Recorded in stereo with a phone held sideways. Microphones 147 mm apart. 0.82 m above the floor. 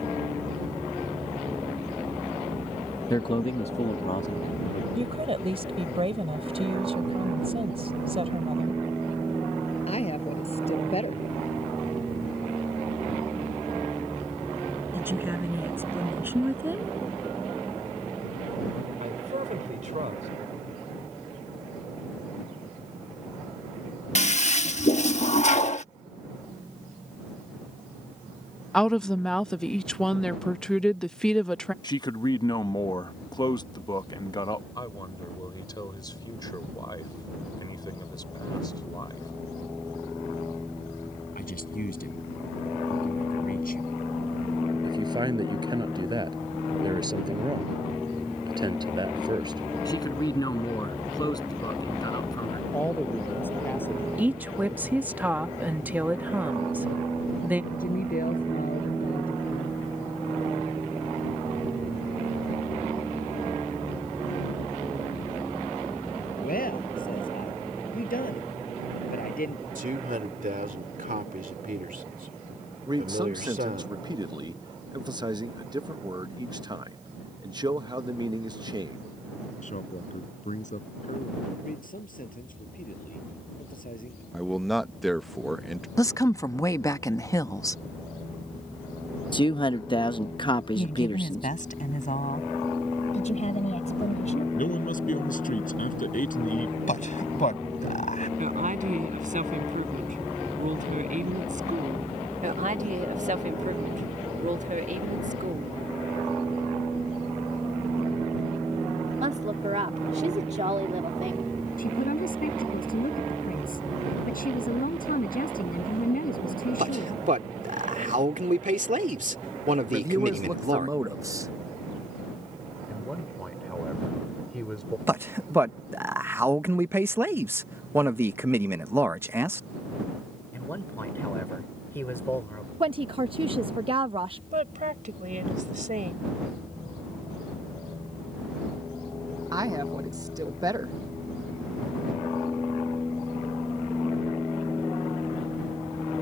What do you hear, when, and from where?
3.1 s a man speaking: 25° left (ahead or behind); by 4.8 s 55° left (ahead or behind)
5.0 s a woman speaking: 40° right (ahead or behind)
9.9 s a woman speaking: 45° left (ahead or behind)
14.9 s a woman speaking: 15° right (ahead or behind)
19.0 s a man speaking: 55° right (ahead or behind)
24.1 s a toilet flushing: 50° left (ahead or behind)
28.7 s a woman speaking: 5° left (ahead or behind)
31.8 s a man speaking: 30° left (ahead or behind)
34.8 s a man speaking: 30° left (ahead or behind)
41.4 s a man speaking: 85° left
44.8 s a man speaking: 30° right (ahead or behind)
49.9 s a man speaking: 25° left (ahead or behind)
52.7 s a man speaking: 15° left (ahead or behind)
54.2 s a woman speaking: 10° right (ahead or behind)
57.7 s a woman speaking: 75° left (ahead or behind)
66.4 s a man speaking: 80° left
69.8 s a man speaking: 70° right (ahead or behind)
72.9 s a man speaking: 30° right (ahead or behind)
79.6 s a man speaking: 60° left (ahead or behind)
81.6 s a man speaking: 75° left (ahead or behind)
84.3 s a man speaking: centre (ahead or behind)
86.0 s a woman speaking: 25° left (ahead or behind)
89.3 s a man speaking: 35° left (ahead or behind)
90.8 s a woman speaking: 60° left (ahead or behind)
93.1 s a woman speaking: 55° left (ahead or behind)
94.5 s a man speaking: 65° left (ahead or behind)
96.9 s a man speaking: 60° left (ahead or behind)
98.4 s a woman speaking: 60° right (ahead or behind)
102.4 s a woman speaking: 60° right (ahead or behind)
109.2 s a woman speaking: 50° right (ahead or behind)
111.8 s a man speaking: 80° left
116.8 s a man speaking: 60° right (ahead or behind)
119.9 s a man speaking: 20° right (ahead or behind)
122.9 s a man speaking: centre (ahead or behind)
125.1 s a man speaking: 15° right (ahead or behind)
130.5 s a man speaking: 15° left (ahead or behind)
132.8 s a woman speaking: 40° right (ahead or behind)
134.5 s a woman speaking: 60° right (ahead or behind)
139.5 s a woman speaking: 25° right (ahead or behind)